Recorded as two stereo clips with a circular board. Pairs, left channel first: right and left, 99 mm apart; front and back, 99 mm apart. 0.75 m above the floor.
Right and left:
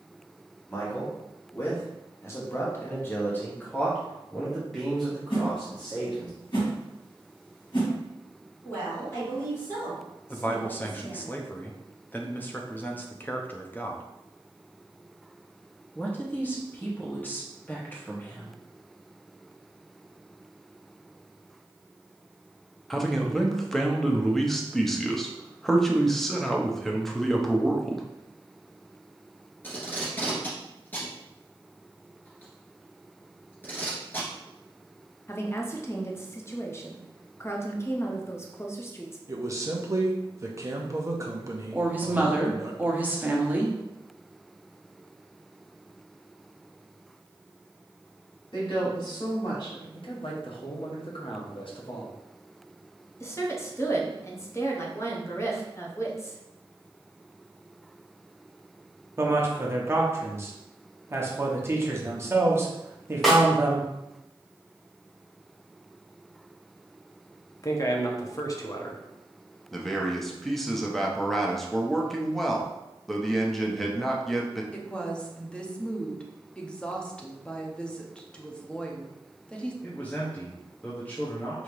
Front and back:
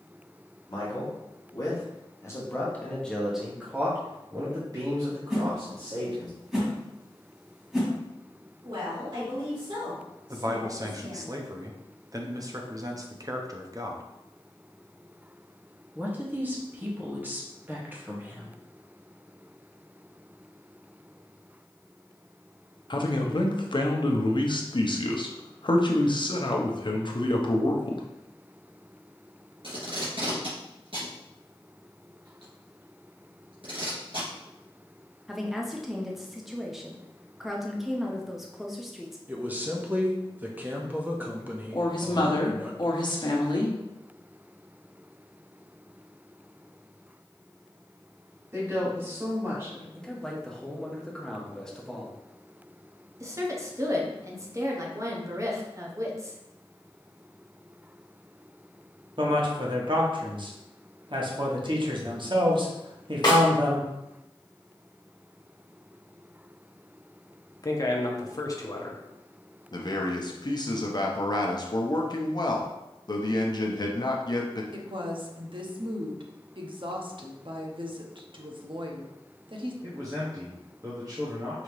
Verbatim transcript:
Michael, with as abrupt an agility, caught one of the beams of the cross and saved him. Well, I believe so. The Bible sanctions slavery, then it misrepresents the character of God. What did these people expect from him? Having at length found and released Theseus, Hercules set out with him for the upper world. Having ascertained its situation, Carlton came out of those closer streets. It was simply the camp of a company. Or his mother, or his family. They dealt with so much. I think I'd like the whole under the crown best of all. The servant stood and stared like one bereft of wits. So much for their doctrines. As for the teachers themselves, he found them. I think I am not the first to utter. The various pieces of apparatus were working well, though the engine had not yet been... It was in this mood, exhausted by a visit to his lawyer, that he... It was empty, though the children ought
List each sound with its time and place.
0.7 s a man speaking: 30° right, 1.8 m; by 6.3 s 170° left, 1.8 m
5.3 s a whoosh: 100° right, 1.9 m
8.6 s a woman speaking: 150° right, 2 m
10.3 s a man speaking: 150° right, 0.6 m
15.9 s a man speaking: 135° right, 1.0 m
22.9 s a man speaking: 5° right, 0.7 m
29.6 s tape being pulled: 160° right, 2 m
35.3 s a woman speaking: 95° right, 0.5 m
39.3 s a man speaking: 115° left, 0.7 m
41.7 s a woman speaking: 20° left, 0.9 m
48.5 s a woman speaking: 120° right, 2 m
50.0 s a man speaking: 85° right, 1.0 m
53.2 s a woman speaking: 140° right, 0.9 m
59.2 s a man speaking: 150° left, 1.0 m
63.2 s a snare drum: 5° right, 1.3 m
67.6 s a man speaking: 45° right, 0.7 m
69.7 s a man speaking: 5° right, 0.7 m
74.7 s a woman speaking: 170° right, 0.7 m
79.8 s a man speaking: 155° right, 1.0 m